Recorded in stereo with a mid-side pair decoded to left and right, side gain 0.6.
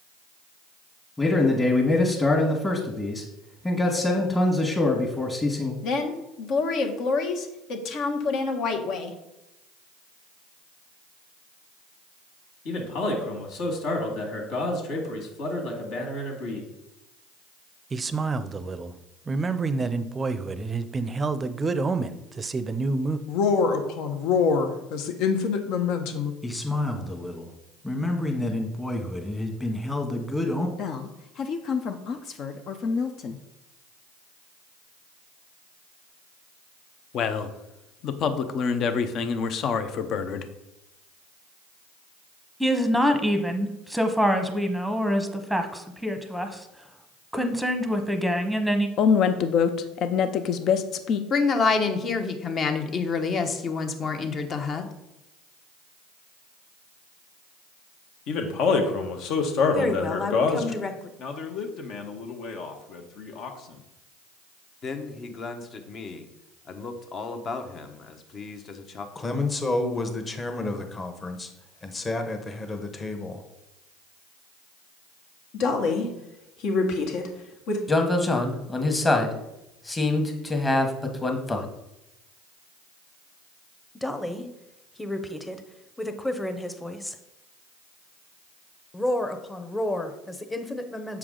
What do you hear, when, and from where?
1.2 s a man speaking: 15° left, 1.4 m
5.8 s a woman speaking: 65° left, 1.2 m
12.7 s a man speaking: 70° left, 2 m
17.9 s a man speaking: 25° right, 0.6 m
23.3 s a woman speaking: 70° left, 1.1 m
26.4 s a man speaking: 15° left, 1.3 m
30.8 s a woman speaking: 50° left, 0.6 m
37.1 s a man speaking: 55° left, 0.8 m
42.6 s a woman speaking: straight ahead, 1.0 m
49.0 s a woman speaking: 55° left, 0.6 m
51.3 s a woman speaking: 40° left, 1.0 m
58.3 s a man speaking: 65° left, 1.2 m
59.7 s a woman speaking: 30° left, 1.2 m
61.2 s a man speaking: 60° left, 1.2 m
64.8 s a man speaking: 45° left, 1.0 m
69.2 s a man speaking: 25° left, 1.1 m
75.5 s a woman speaking: 70° left, 1.5 m
77.9 s a man speaking: 20° left, 1.3 m
84.0 s a woman speaking: 5° left, 0.9 m
88.9 s a woman speaking: 15° left, 0.9 m